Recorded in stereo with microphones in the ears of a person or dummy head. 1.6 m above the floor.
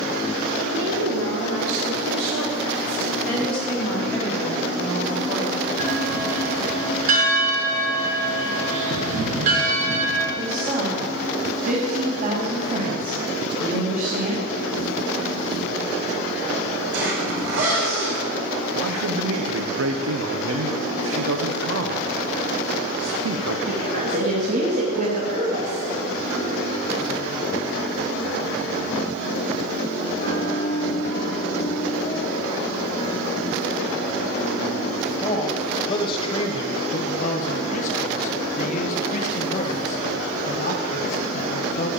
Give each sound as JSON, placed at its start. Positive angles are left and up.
{"t": 0.6, "sound": "a woman speaking", "side_deg": -65, "distance_m": 1.8}
{"t": 3.3, "sound": "a woman speaking", "side_deg": 10, "distance_m": 4.5}
{"t": 5.8, "sound": "a bell", "side_deg": -35, "distance_m": 3.5}
{"t": 10.3, "sound": "a woman speaking", "side_deg": -50, "distance_m": 2.5}
{"t": 16.9, "sound": "a zipper", "side_deg": -75, "distance_m": 4.5}
{"t": 18.8, "sound": "a man speaking", "side_deg": -85, "distance_m": 0.9}
{"t": 23.7, "sound": "a woman speaking", "side_deg": -40, "distance_m": 2.5}
{"t": 30.2, "sound": "a piano", "side_deg": 30, "distance_m": 2.5}
{"t": 35.0, "sound": "a man speaking", "side_deg": 30, "distance_m": 2.0}
{"t": 36.9, "sound": "a man speaking", "side_deg": 50, "distance_m": 1.6}